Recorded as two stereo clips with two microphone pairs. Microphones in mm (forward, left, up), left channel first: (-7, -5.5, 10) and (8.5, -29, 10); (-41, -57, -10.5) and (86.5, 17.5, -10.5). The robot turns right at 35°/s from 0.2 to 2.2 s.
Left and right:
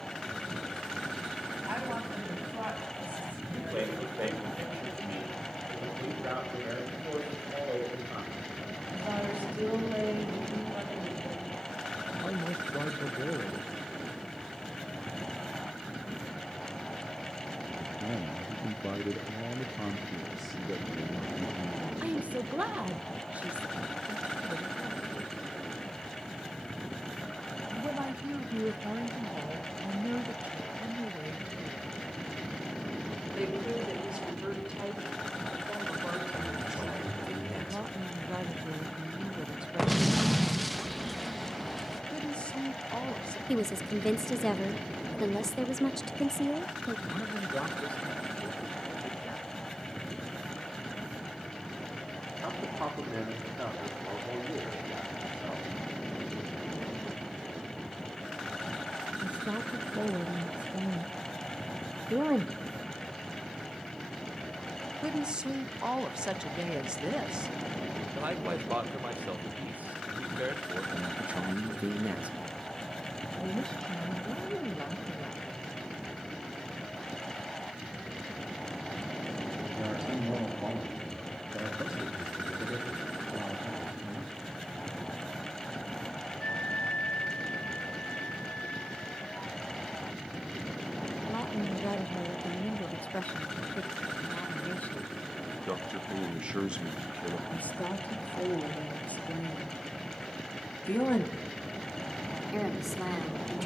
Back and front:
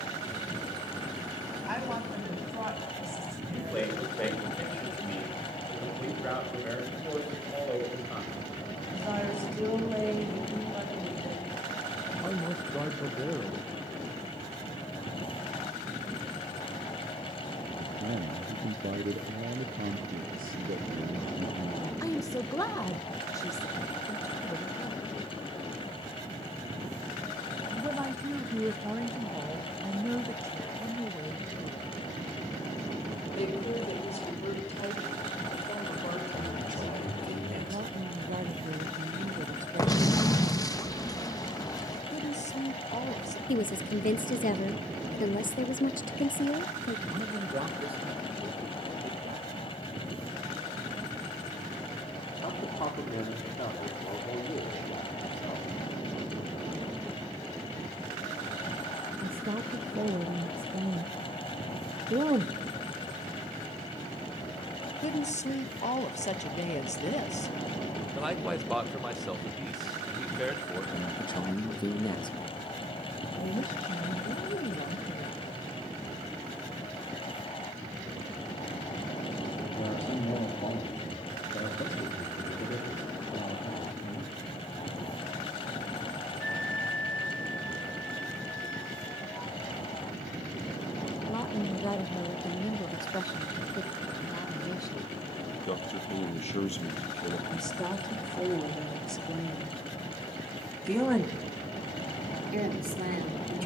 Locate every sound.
1.7 s a woman speaking: 60° right, 8 m; by 3.9 s 40° right, 8 m
3.4 s a man speaking: 70° right, 9.5 m
8.9 s a woman speaking: 45° right, 8 m
12.2 s a man speaking: 125° left, 1.1 m
17.7 s a man speaking: 25° left, 0.8 m
22.0 s a woman speaking: 85° right, 1.5 m
27.7 s a woman speaking: 40° right, 1.4 m
33.3 s a woman speaking: 110° right, 6 m
36.3 s a man speaking: 5° left, 7 m
37.7 s a woman speaking: straight ahead, 0.7 m
39.8 s an explosion: 150° right, 0.7 m
42.1 s a woman speaking: 175° left, 2.5 m
43.5 s a woman speaking: 160° right, 0.8 m
47.1 s a man speaking: 80° left, 1.8 m
52.4 s a man speaking: 105° right, 4 m
59.2 s a woman speaking: 20° right, 1.2 m
65.0 s a woman speaking: 115° right, 1.2 m
68.2 s a man speaking: 60° right, 1.6 m
70.9 s a man speaking: 90° right, 1.5 m
73.4 s a woman speaking: 170° right, 2.5 m
79.7 s a man speaking: 115° right, 3.5 m
86.4 s a flute: 130° left, 1.5 m
91.3 s a woman speaking: 145° left, 1.8 m
95.7 s a man speaking: 105° right, 1.6 m
97.5 s a woman speaking: 125° left, 3.5 m
102.5 s a woman speaking: 30° left, 4 m